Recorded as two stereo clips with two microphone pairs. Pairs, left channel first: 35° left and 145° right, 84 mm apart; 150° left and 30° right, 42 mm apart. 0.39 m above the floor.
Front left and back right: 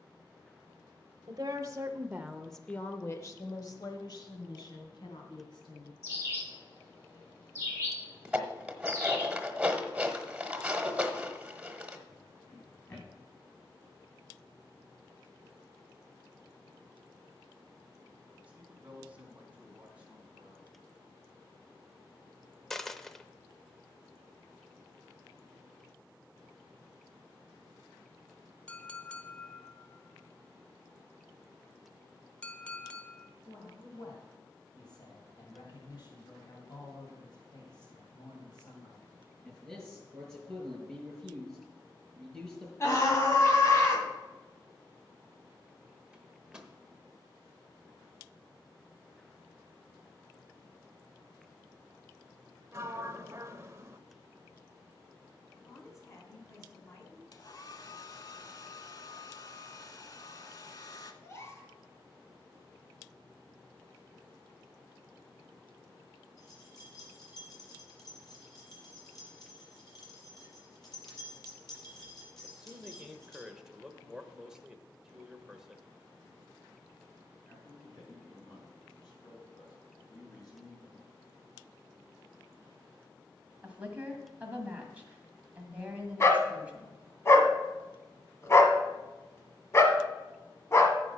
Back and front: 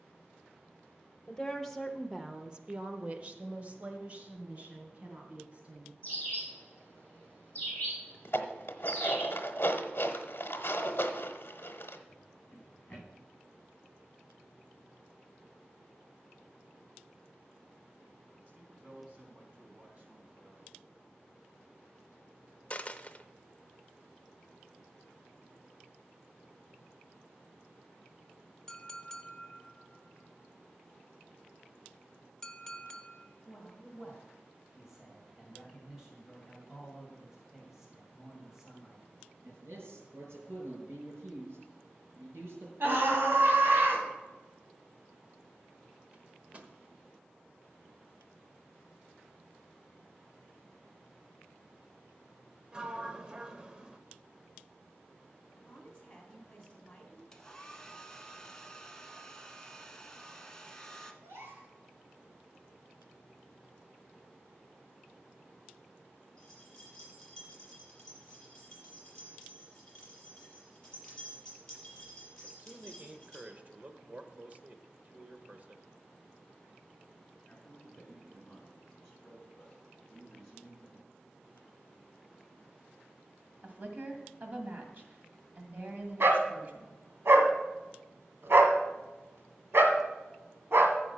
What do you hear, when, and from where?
1.3 s a woman speaking: 140° right, 1.2 m; by 5.9 s 25° left, 3 m
6.0 s a bird: 95° left, 5 m
8.2 s dishes clattering: 140° left, 1.1 m
12.1 s a drawer: 95° left, 6 m
18.5 s a man speaking: 75° right, 3 m
22.7 s a dropped coin: 125° left, 0.6 m
28.7 s a clink: 100° left, 0.9 m
33.5 s a man speaking: 50° left, 2.5 m
39.5 s a man speaking: 50° right, 5.5 m
42.8 s a scream: 15° right, 2.5 m
46.1 s a microwave: 70° right, 1.1 m
52.7 s a sliding door: 100° right, 0.7 m
55.6 s a woman speaking: 80° left, 3.5 m
57.3 s a hair dryer: 75° left, 0.9 m
61.2 s a gasp: 15° right, 4 m
66.4 s keys jangling: 75° left, 5.5 m
72.4 s a man speaking: 65° right, 1.0 m
77.5 s a man speaking: 70° left, 5.5 m
83.6 s a woman speaking: 75° right, 2 m
86.2 s a dog barking: 20° right, 1.3 m